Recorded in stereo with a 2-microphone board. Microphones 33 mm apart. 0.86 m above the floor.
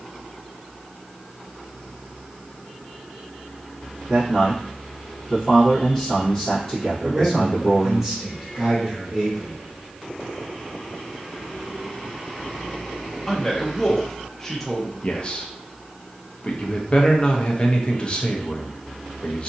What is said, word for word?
That night, the father and son sat together beside the roaring. Instinct guided her ably. I met a wolf, she told him. Yes, but you had better not have anything to say to him, or you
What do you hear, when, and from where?
4.1 s a man speaking: 10° left (ahead or behind), 1.2 m
7.0 s a man speaking: 5° right (ahead or behind), 1.1 m
13.3 s a man speaking: 5° left (ahead or behind), 0.5 m
15.0 s a man speaking: 35° left (ahead or behind), 0.5 m